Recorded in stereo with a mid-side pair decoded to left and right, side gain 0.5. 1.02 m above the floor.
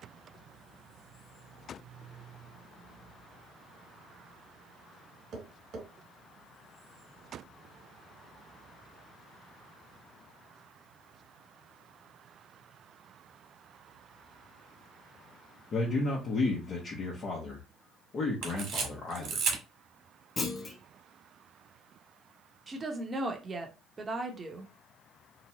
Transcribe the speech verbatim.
But I do not believe that your dear father, or your grandfather either. She doesn't know it yet, but I do.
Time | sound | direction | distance
5.3 | tapping | 65° right | 1.7 m
15.7 | a man speaking | 50° left | 0.9 m
18.4 | a camera shutter | 70° right | 1.5 m
20.4 | a clunk | 30° left | 0.9 m
22.7 | a woman speaking | 25° right | 1.0 m